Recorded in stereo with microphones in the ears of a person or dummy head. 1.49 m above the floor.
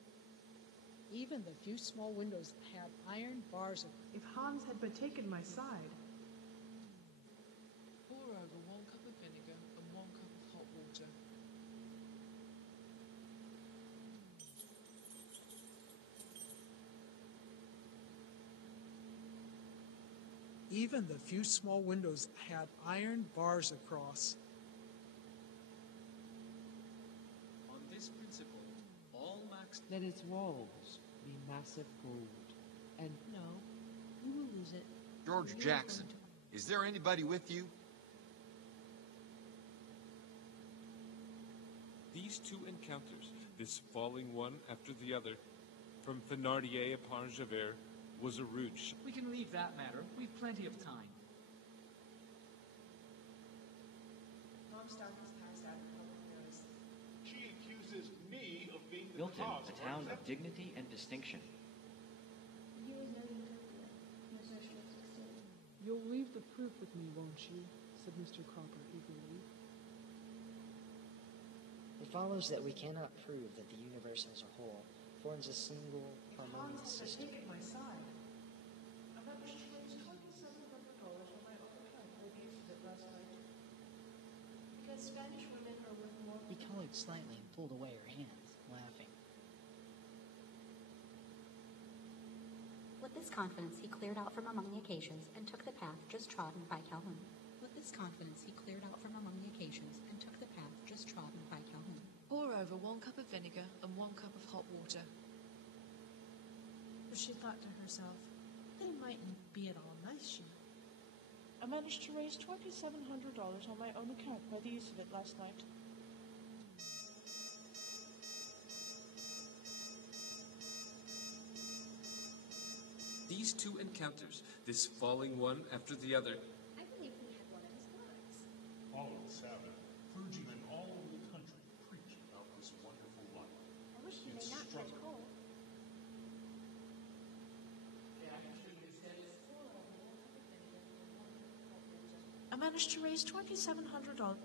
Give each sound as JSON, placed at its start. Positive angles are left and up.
{"t": 1.1, "sound": "a woman speaking", "side_deg": 30, "distance_m": 0.8}
{"t": 4.1, "sound": "a woman speaking", "side_deg": -85, "distance_m": 1.5}
{"t": 8.1, "sound": "a woman speaking", "side_deg": 60, "distance_m": 1.6}
{"t": 14.4, "sound": "keys jangling", "side_deg": -70, "distance_m": 4.5}
{"t": 20.7, "sound": "a woman speaking", "side_deg": 75, "distance_m": 0.6}
{"t": 27.7, "sound": "a man speaking", "side_deg": 70, "distance_m": 2.0}
{"t": 29.9, "sound": "a woman speaking", "side_deg": 45, "distance_m": 0.9}
{"t": 33.3, "sound": "a woman speaking", "side_deg": 75, "distance_m": 1.0}
{"t": 35.3, "sound": "a man speaking", "side_deg": -75, "distance_m": 0.6}
{"t": 42.1, "sound": "a man speaking", "side_deg": 30, "distance_m": 0.5}
{"t": 49.0, "sound": "a man speaking", "side_deg": -70, "distance_m": 2.0}
{"t": 54.7, "sound": "a woman speaking", "side_deg": 40, "distance_m": 8.5}
{"t": 57.2, "sound": "a man speaking", "side_deg": -25, "distance_m": 3.0}
{"t": 59.2, "sound": "a man speaking", "side_deg": 0, "distance_m": 2.0}
{"t": 62.8, "sound": "a woman speaking", "side_deg": -20, "distance_m": 3.5}
{"t": 65.8, "sound": "a woman speaking", "side_deg": -45, "distance_m": 0.8}
{"t": 72.0, "sound": "a man speaking", "side_deg": -35, "distance_m": 1.3}
{"t": 76.3, "sound": "a woman speaking", "side_deg": 20, "distance_m": 8.5}
{"t": 79.2, "sound": "a woman speaking", "side_deg": -65, "distance_m": 6.0}
{"t": 84.8, "sound": "a woman speaking", "side_deg": -85, "distance_m": 7.0}
{"t": 86.5, "sound": "a man speaking", "side_deg": -25, "distance_m": 1.1}
{"t": 93.0, "sound": "a woman speaking", "side_deg": 0, "distance_m": 2.0}
{"t": 97.6, "sound": "a woman speaking", "side_deg": 50, "distance_m": 1.7}
{"t": 102.3, "sound": "a woman speaking", "side_deg": -85, "distance_m": 1.1}
{"t": 107.1, "sound": "a woman speaking", "side_deg": 85, "distance_m": 1.1}
{"t": 111.6, "sound": "a woman speaking", "side_deg": -35, "distance_m": 1.0}
{"t": 116.8, "sound": "an alarm clock", "side_deg": -45, "distance_m": 6.0}
{"t": 123.3, "sound": "a man speaking", "side_deg": 80, "distance_m": 1.6}
{"t": 126.8, "sound": "a woman speaking", "side_deg": -55, "distance_m": 4.0}
{"t": 128.9, "sound": "a man speaking", "side_deg": 25, "distance_m": 7.5}
{"t": 133.9, "sound": "a woman speaking", "side_deg": -10, "distance_m": 2.0}
{"t": 138.2, "sound": "a woman speaking", "side_deg": -80, "distance_m": 8.5}
{"t": 139.5, "sound": "a woman speaking", "side_deg": -65, "distance_m": 9.0}
{"t": 142.5, "sound": "a woman speaking", "side_deg": 80, "distance_m": 1.5}